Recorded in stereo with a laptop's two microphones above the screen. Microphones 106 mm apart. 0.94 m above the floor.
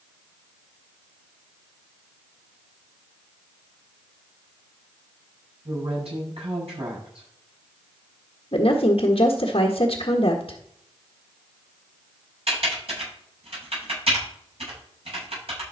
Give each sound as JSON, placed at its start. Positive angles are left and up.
{"t": 5.7, "sound": "a woman speaking", "side_deg": -65, "distance_m": 7.5}
{"t": 8.5, "sound": "a woman speaking", "side_deg": 60, "distance_m": 1.6}
{"t": 12.5, "sound": "typing on a keyboard", "side_deg": -70, "distance_m": 7.5}